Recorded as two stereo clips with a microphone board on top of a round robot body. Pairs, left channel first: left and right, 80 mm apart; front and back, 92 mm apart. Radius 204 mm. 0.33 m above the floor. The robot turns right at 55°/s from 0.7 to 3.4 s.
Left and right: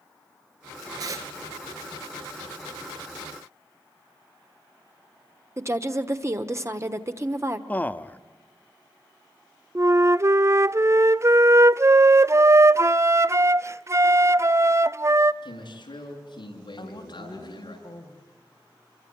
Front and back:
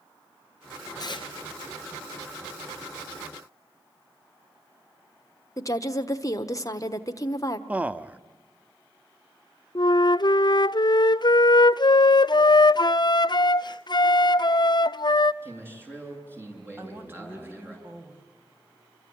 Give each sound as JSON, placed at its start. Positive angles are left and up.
{"t": 1.0, "sound": "tearing paper", "azimuth_deg": -45, "distance_m": 1.5}
{"t": 5.6, "sound": "a woman speaking", "azimuth_deg": -45, "distance_m": 1.4}
{"t": 7.7, "sound": "a man speaking", "azimuth_deg": 130, "distance_m": 1.1}
{"t": 9.8, "sound": "a flute", "azimuth_deg": -35, "distance_m": 0.5}
{"t": 15.4, "sound": "a man speaking", "azimuth_deg": 115, "distance_m": 8.0}
{"t": 16.8, "sound": "a woman speaking", "azimuth_deg": 115, "distance_m": 3.5}